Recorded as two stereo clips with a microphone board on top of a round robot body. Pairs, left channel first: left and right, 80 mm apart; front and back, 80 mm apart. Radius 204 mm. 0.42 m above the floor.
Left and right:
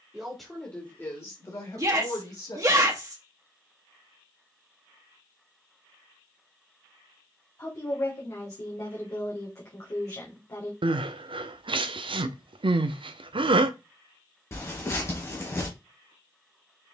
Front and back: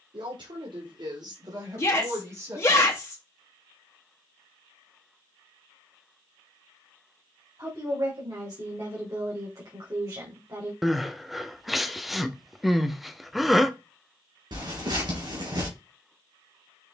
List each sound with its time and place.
0.1 s a woman speaking: 170° right, 2 m; by 2.8 s 120° left, 4.5 m
1.8 s a shout: 55° right, 2.5 m
7.6 s a woman speaking: 135° left, 3 m
10.8 s crying: 90° right, 0.6 m
14.5 s tearing paper: 145° left, 3 m